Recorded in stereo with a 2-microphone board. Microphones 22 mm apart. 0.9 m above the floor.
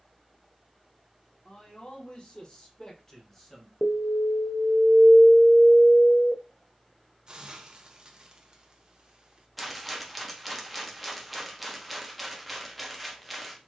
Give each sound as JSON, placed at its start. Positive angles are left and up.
{"t": 1.4, "sound": "a man speaking", "side_deg": 55, "distance_m": 1.6}
{"t": 3.8, "sound": "an alarm", "side_deg": 75, "distance_m": 0.5}
{"t": 7.3, "sound": "a hiss", "side_deg": -35, "distance_m": 0.8}
{"t": 9.6, "sound": "a rattle", "side_deg": 0, "distance_m": 0.8}